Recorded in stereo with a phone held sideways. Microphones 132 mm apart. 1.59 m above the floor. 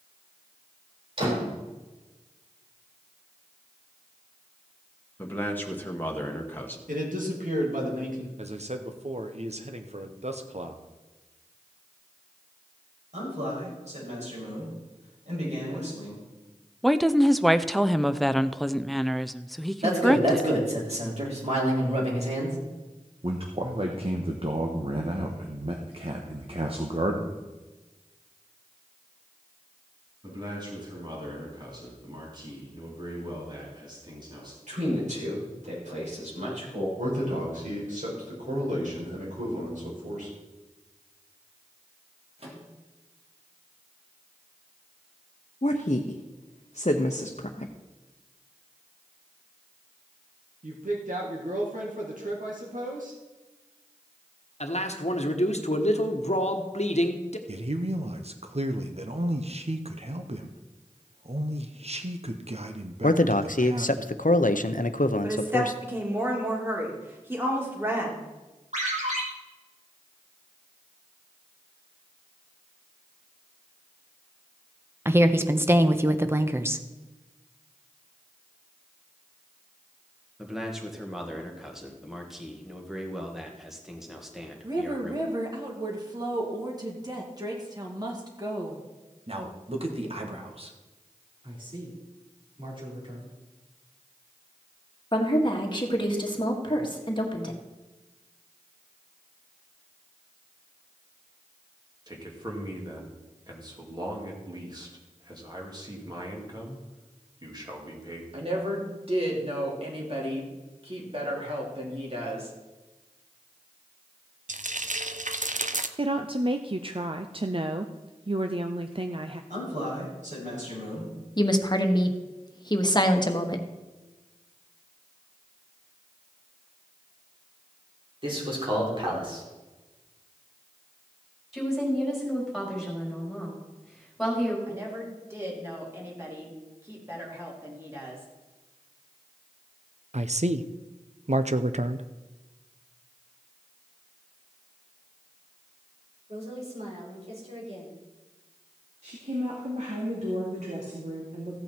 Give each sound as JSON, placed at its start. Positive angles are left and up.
{"t": 1.2, "sound": "a door slam", "side_deg": -45, "distance_m": 4.0}
{"t": 5.2, "sound": "a man speaking", "side_deg": 15, "distance_m": 1.3}
{"t": 6.9, "sound": "a man speaking", "side_deg": -90, "distance_m": 2.5}
{"t": 8.4, "sound": "a man speaking", "side_deg": -55, "distance_m": 1.0}
{"t": 13.1, "sound": "a man speaking", "side_deg": -60, "distance_m": 7.0}
{"t": 16.8, "sound": "a woman speaking", "side_deg": 0, "distance_m": 0.5}
{"t": 19.8, "sound": "a man speaking", "side_deg": -55, "distance_m": 3.5}
{"t": 23.2, "sound": "a man speaking", "side_deg": -45, "distance_m": 1.1}
{"t": 30.2, "sound": "a man speaking", "side_deg": -35, "distance_m": 3.5}
{"t": 34.7, "sound": "a man speaking", "side_deg": -65, "distance_m": 7.0}
{"t": 37.0, "sound": "a man speaking", "side_deg": -75, "distance_m": 5.5}
{"t": 42.4, "sound": "a microwave", "side_deg": -50, "distance_m": 3.0}
{"t": 45.6, "sound": "a woman speaking", "side_deg": 55, "distance_m": 0.8}
{"t": 50.6, "sound": "a woman speaking", "side_deg": -85, "distance_m": 1.7}
{"t": 54.6, "sound": "a man speaking", "side_deg": 55, "distance_m": 1.2}
{"t": 57.5, "sound": "a man speaking", "side_deg": -55, "distance_m": 0.9}
{"t": 63.0, "sound": "a man speaking", "side_deg": 85, "distance_m": 0.6}
{"t": 65.2, "sound": "a woman speaking", "side_deg": -15, "distance_m": 2.5}
{"t": 68.7, "sound": "a ringtone", "side_deg": -65, "distance_m": 3.0}
{"t": 75.0, "sound": "a woman speaking", "side_deg": -20, "distance_m": 0.8}
{"t": 80.4, "sound": "a man speaking", "side_deg": -5, "distance_m": 1.8}
{"t": 84.6, "sound": "a woman speaking", "side_deg": -30, "distance_m": 2.5}
{"t": 89.3, "sound": "a man speaking", "side_deg": -50, "distance_m": 1.8}
{"t": 91.4, "sound": "a man speaking", "side_deg": -40, "distance_m": 4.0}
{"t": 95.1, "sound": "a woman speaking", "side_deg": 35, "distance_m": 1.9}
{"t": 102.1, "sound": "a man speaking", "side_deg": -30, "distance_m": 2.5}
{"t": 108.3, "sound": "a woman speaking", "side_deg": -45, "distance_m": 3.0}
{"t": 114.5, "sound": "frying", "side_deg": -70, "distance_m": 0.6}
{"t": 116.0, "sound": "a woman speaking", "side_deg": -45, "distance_m": 0.6}
{"t": 119.5, "sound": "a man speaking", "side_deg": -70, "distance_m": 7.0}
{"t": 121.4, "sound": "a woman speaking", "side_deg": 35, "distance_m": 1.1}
{"t": 128.2, "sound": "a man speaking", "side_deg": -40, "distance_m": 4.0}
{"t": 131.5, "sound": "a woman speaking", "side_deg": 0, "distance_m": 4.5}
{"t": 134.7, "sound": "a woman speaking", "side_deg": -20, "distance_m": 3.0}
{"t": 140.1, "sound": "a man speaking", "side_deg": -60, "distance_m": 0.6}
{"t": 146.3, "sound": "a woman speaking", "side_deg": -55, "distance_m": 4.5}
{"t": 149.0, "sound": "a woman speaking", "side_deg": -60, "distance_m": 2.5}